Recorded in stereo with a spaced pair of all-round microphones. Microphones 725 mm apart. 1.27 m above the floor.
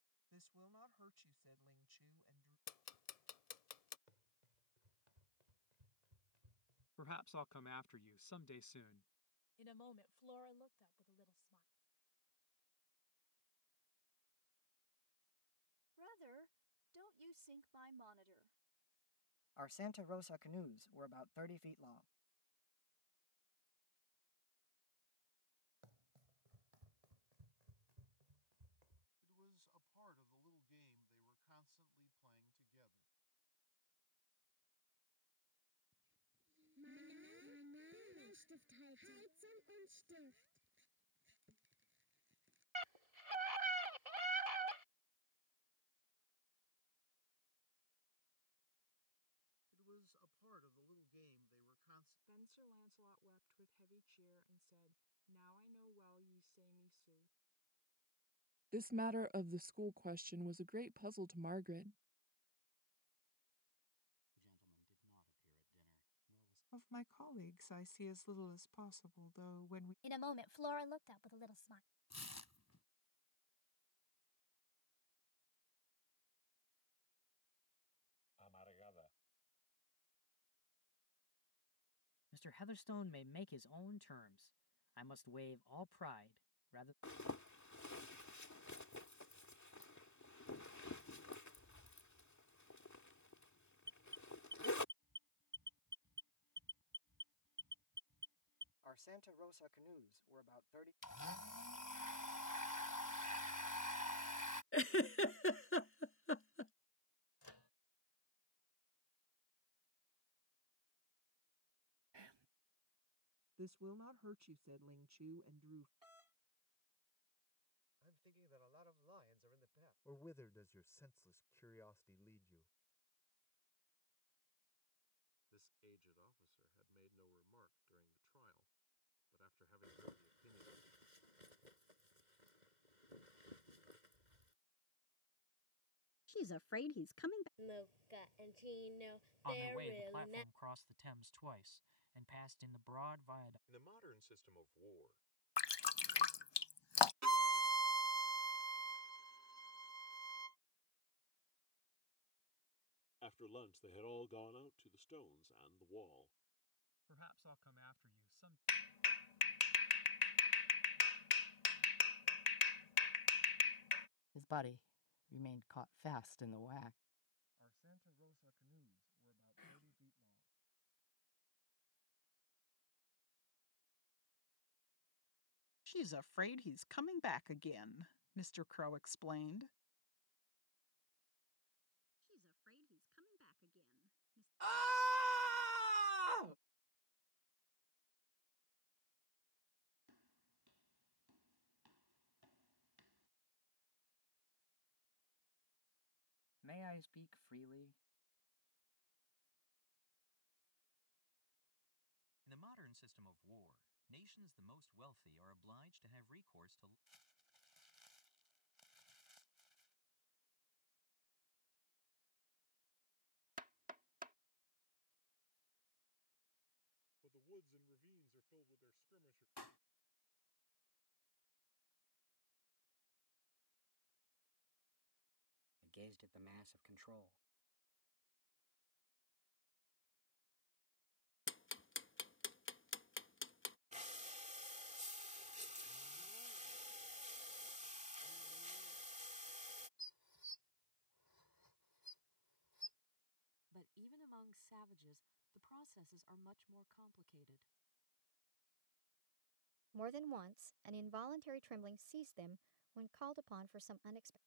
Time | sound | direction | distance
0.3 | a woman speaking | 30° right (ahead or behind) | ?
2.7 | ticking | 55° left (ahead or behind) | ?
4.1 | running footsteps | 75° right (ahead or behind) | ?
7.0 | a man speaking | 25° left (ahead or behind) | ?
9.6 | a woman speaking | 55° left (ahead or behind) | ?
16.0 | a woman speaking | 75° right (ahead or behind) | ?
19.6 | a man speaking | 45° left (ahead or behind) | ?
25.8 | running footsteps | 40° right (ahead or behind) | ?
29.2 | a man speaking | 85° right | ?
35.9 | a cupboard door | 15° right (ahead or behind) | ?
42.8 | a scream | 55° right (ahead or behind) | ?
49.7 | a man speaking | 55° right (ahead or behind) | ?
52.3 | a woman speaking | 70° right (ahead or behind) | ?
58.7 | a woman speaking | 15° right (ahead or behind) | ?
64.4 | a man speaking | 75° right (ahead or behind) | ?
66.7 | a woman speaking | 25° left (ahead or behind) | ?
70.0 | a woman speaking | 35° left (ahead or behind) | ?
72.1 | tearing paper | 20° left (ahead or behind) | ?
78.4 | a man speaking | 10° left (ahead or behind) | ?
82.3 | a man speaking | 30° left (ahead or behind) | ?
87.0 | a zipper | 25° left (ahead or behind) | ?
93.8 | an alarm | 25° right (ahead or behind) | ?
98.8 | a man speaking | 70° left (ahead or behind) | ?
101.0 | a blender | 25° left (ahead or behind) | ?
104.7 | a giggle | 15° left (ahead or behind) | ?
107.4 | a microwave | 30° left (ahead or behind) | ?
112.1 | whispering | 40° right (ahead or behind) | ?
113.6 | a woman speaking | 25° right (ahead or behind) | ?
116.0 | a doorbell | 50° right (ahead or behind) | ?
118.0 | a man speaking | 75° right (ahead or behind) | ?
120.0 | a man speaking | 5° left (ahead or behind) | ?
125.5 | a man speaking | 85° right | ?
129.8 | a zipper | 75° right (ahead or behind) | ?
136.3 | a woman speaking | 20° left (ahead or behind) | ?
137.6 | singing | 55° right (ahead or behind) | ?
139.4 | a man speaking | 70° right (ahead or behind) | ?
143.7 | a man speaking | 80° right | ?
145.6 | dripping | 40° left (ahead or behind) | ?
147.2 | a violin | 25° right (ahead or behind) | ?
153.2 | a man speaking | 10° left (ahead or behind) | ?
157.1 | a man speaking | 20° right (ahead or behind) | ?
158.7 | a clap | 60° left (ahead or behind) | ?
164.3 | a woman speaking | 40° left (ahead or behind) | ?
167.6 | a man speaking | 20° right (ahead or behind) | ?
169.6 | whispering | 30° left (ahead or behind) | ?
175.9 | a woman speaking | 35° left (ahead or behind) | ?
182.2 | a woman speaking | 20° right (ahead or behind) | ?
184.6 | a scream | 70° right (ahead or behind) | ?
190.1 | footsteps | 30° right (ahead or behind) | ?
196.6 | a man speaking | 35° left (ahead or behind) | ?
202.5 | a man speaking | 60° right (ahead or behind) | ?
207.1 | crumpling | 40° right (ahead or behind) | ?
213.6 | knocking | 10° right (ahead or behind) | ?
217.2 | a man speaking | 90° right | ?
219.6 | a pop | 30° left (ahead or behind) | ?
225.8 | a man speaking | 50° right (ahead or behind) | ?
231.5 | ticking | 20° left (ahead or behind) | ?
233.9 | breathing | 10° right (ahead or behind) | ?
240.0 | dishes clattering | 30° left (ahead or behind) | ?
243.7 | a woman speaking | 85° right | ?
249.9 | a woman speaking | 55° right (ahead or behind) | ?